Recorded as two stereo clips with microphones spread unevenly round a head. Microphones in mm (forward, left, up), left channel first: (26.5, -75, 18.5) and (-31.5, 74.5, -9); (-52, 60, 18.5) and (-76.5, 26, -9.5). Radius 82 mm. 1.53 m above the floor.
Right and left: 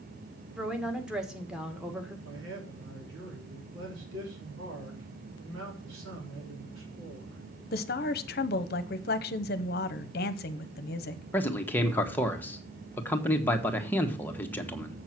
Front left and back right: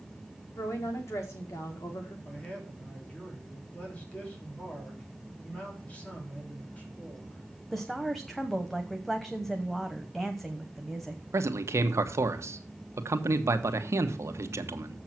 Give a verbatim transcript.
throwing on a dressing gown over her. I have, Marjorie. Let us disembark, mount the summit, and explore. The stars trembled like reflections in water, dancing with the music. Presently came Carthoris, accompanied by but a handful of his gentlemen.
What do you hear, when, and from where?
0.6 s a woman speaking: 25° left, 1.5 m
2.2 s a man speaking: 105° left, 3 m
7.7 s a woman speaking: 35° right, 0.9 m
11.3 s a man speaking: 145° right, 1.2 m